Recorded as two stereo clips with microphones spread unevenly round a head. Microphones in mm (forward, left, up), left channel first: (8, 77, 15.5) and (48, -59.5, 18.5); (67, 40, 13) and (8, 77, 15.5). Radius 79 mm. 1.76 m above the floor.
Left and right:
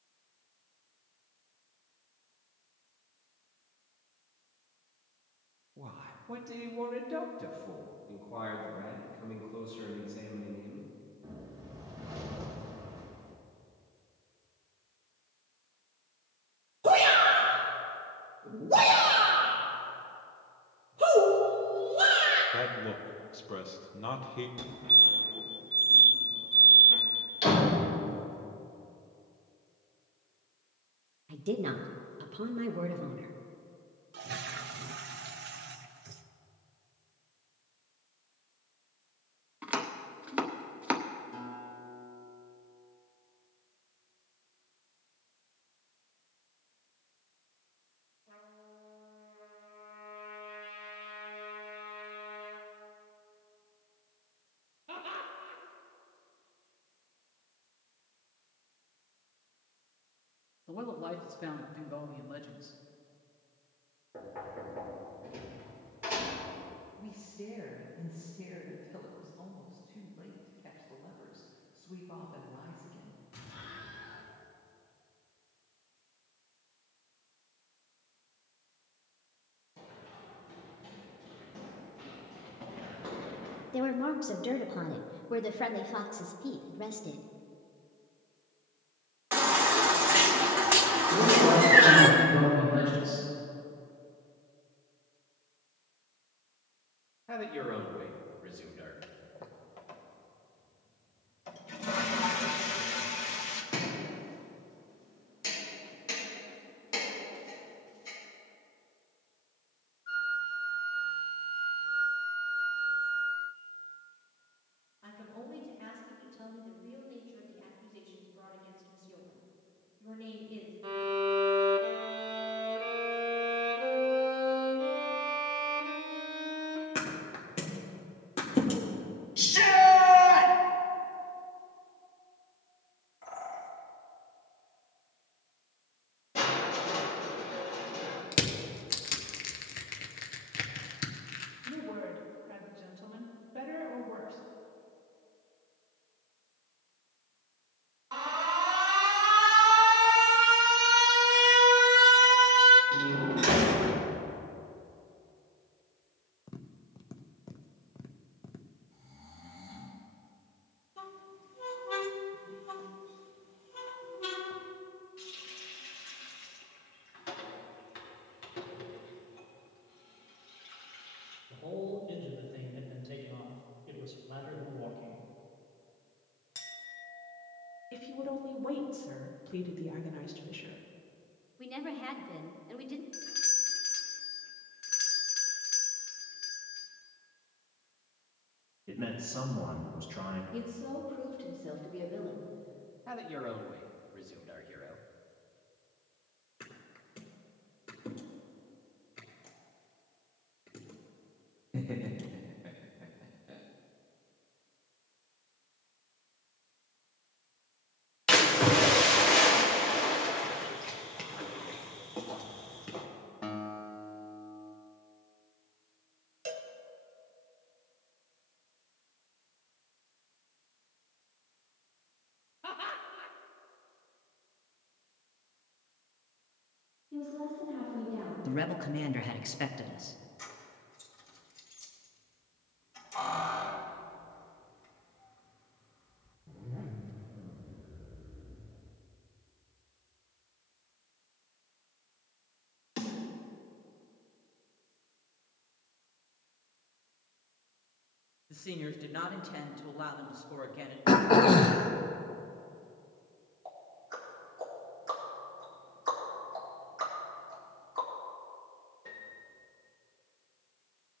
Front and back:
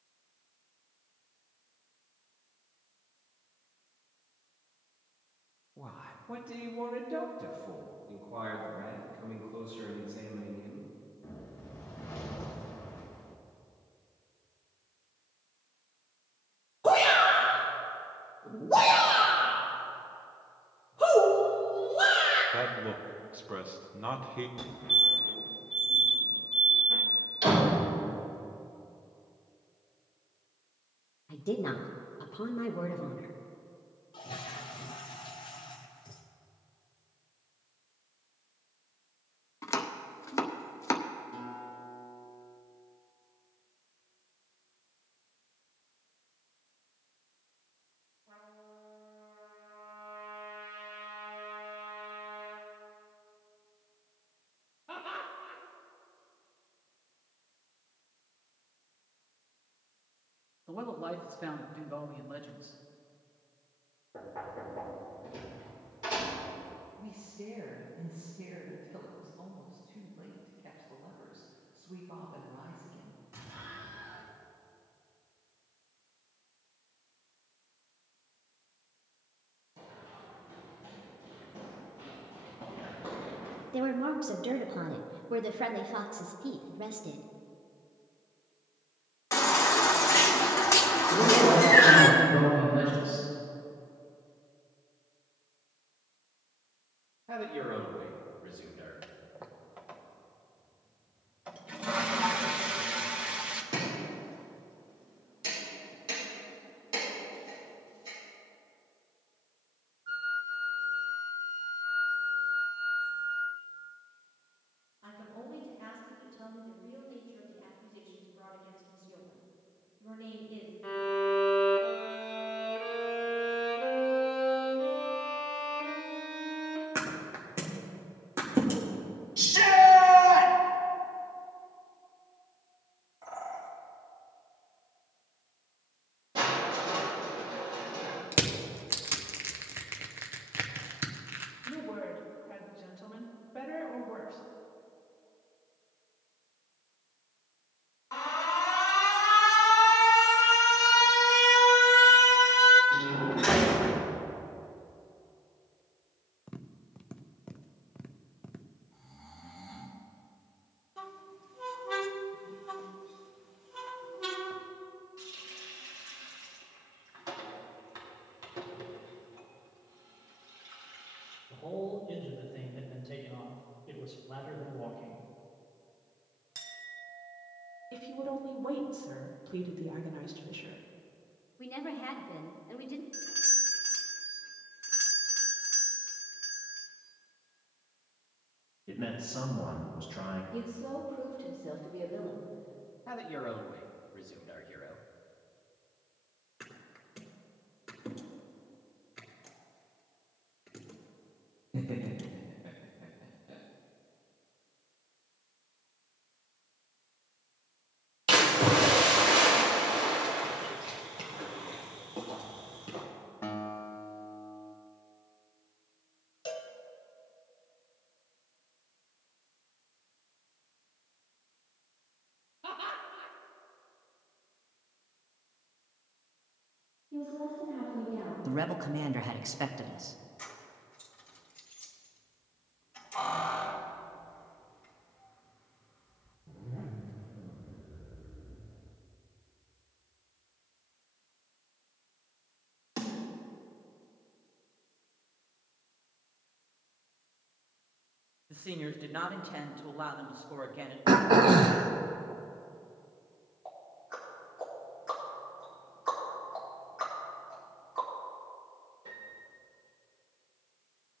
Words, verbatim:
Why, what do you want a doctor for? Inquired the rat, coming closer and examining him. Hoo-yah! Wah! Hoo-wah! That look expressed not hate. I did not, upon my word of honor. The well of life is found in Pangolian legends. We stared and stared until it was almost too late to catch the lepers, sweep off, and rise again. There were marks of dirt upon it, where the friendly fox's feet had rested. The well of life is found in Pangolian legends. Have it your own way, resumed Arthur. I come only to ask that you tell me the real nature of the accusations brought against Miss Yolen. Your name is... Shit! In a word, cried the gentleman, better or worse? The whole edge of the thing had been taken off. It was flatter than walking. If you would only wait, sir, pleaded the agonized Fisher. We never had been, and we didn't... It meant someone was trying... He had so proved himself to be a villain. Have it your own way, resumed our hero. He was less than halfway down. The rebel commander had expected us. The seniors did not intend to allow them to score again.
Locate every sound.
5.8 s a man speaking: 105° right, 0.9 m; by 10.9 s 165° left, 3 m
11.2 s a whoosh: 30° right, 1.1 m
16.8 s a shout: 115° right, 1.0 m
22.5 s a man speaking: 95° left, 0.8 m
24.6 s a fire alarm: 125° right, 1.6 m
27.4 s a door slam: 165° left, 3.5 m
31.3 s a woman speaking: 70° right, 0.6 m
34.1 s a toilet flushing: 70° right, 0.5 m
39.6 s chopping: 5° left, 0.7 m
41.3 s a guitar: straight behind, 1.9 m
48.3 s a trumpet: 150° left, 4.5 m
54.9 s laughter: 125° right, 1.2 m
60.7 s a man speaking: 85° left, 1.7 m
64.1 s knocking: 150° right, 3.5 m
67.0 s a woman speaking: 170° left, 1.7 m
73.3 s an explosion: 100° left, 2.5 m
79.8 s running footsteps: 170° left, 4 m; by 83.6 s 155° right, 6 m
83.7 s a woman speaking: 175° left, 0.8 m
89.3 s a baby crying: 5° right, 1.1 m
91.1 s a man speaking: 155° right, 4.5 m
97.3 s a man speaking: 175° right, 2.5 m
99.0 s a toilet flushing: 80° left, 1.2 m
103.7 s chopping: 175° left, 4.5 m
110.1 s a flute: 165° left, 1.2 m
115.0 s a woman speaking: straight behind, 4 m
120.8 s a violin: 110° right, 0.8 m
127.0 s a thud: 130° left, 1.4 m
129.4 s a shout: 125° left, 2.5 m
133.2 s a bird: 130° left, 4 m
136.3 s crushing: 160° left, 2.5 m
138.3 s crushing: 95° left, 0.9 m
141.7 s a woman speaking: 130° right, 2.5 m
148.1 s an alarm: 25° right, 0.7 m
152.9 s a door slam: 115° right, 2.5 m
156.5 s tapping: 45° left, 0.6 m
158.9 s snoring: 125° right, 4.5 m
161.0 s a squeak: 65° left, 1.6 m
165.2 s a running tap: 130° left, 2 m
171.5 s a man speaking: 120° right, 4.5 m
176.6 s a clink: 175° left, 0.9 m
177.9 s a woman speaking: 150° left, 1.5 m
181.6 s a woman speaking: 20° left, 1.2 m
183.1 s a doorbell: 95° left, 1.3 m
188.9 s a man speaking: 145° right, 2 m
190.5 s a woman speaking: 175° right, 4 m
193.1 s a man speaking: 15° left, 0.9 m
196.6 s a thud: 60° left, 2.5 m
201.7 s laughter: 155° right, 1.1 m
208.3 s a splash: 170° right, 1.4 m
213.4 s a guitar: 25° left, 1.0 m
216.4 s a cowbell: 45° right, 1.1 m
222.6 s laughter: 175° right, 1.1 m
227.1 s a woman speaking: 160° right, 4.5 m
228.4 s a man speaking: 120° left, 0.7 m
230.4 s keys jangling: 40° left, 2 m
236.5 s a zipper: 150° right, 0.9 m
243.0 s a snare drum: 115° left, 3 m
248.5 s a woman speaking: 85° left, 1.2 m
251.1 s throat clearing: 170° left, 0.6 m
253.7 s ticking: 135° right, 1.9 m
259.1 s a piano: 175° left, 2.5 m